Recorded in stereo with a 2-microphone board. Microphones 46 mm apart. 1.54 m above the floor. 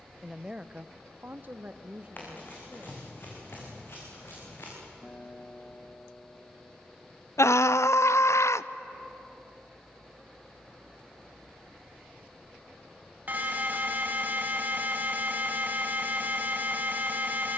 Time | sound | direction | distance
0.2 | a woman speaking | 5° right (ahead or behind) | 0.8 m
2.2 | running footsteps | 40° left (ahead or behind) | 7 m
5.0 | a guitar | 45° left (ahead or behind) | 2.5 m
7.4 | a scream | 75° left (ahead or behind) | 0.6 m
13.3 | an alarm | 35° right (ahead or behind) | 3 m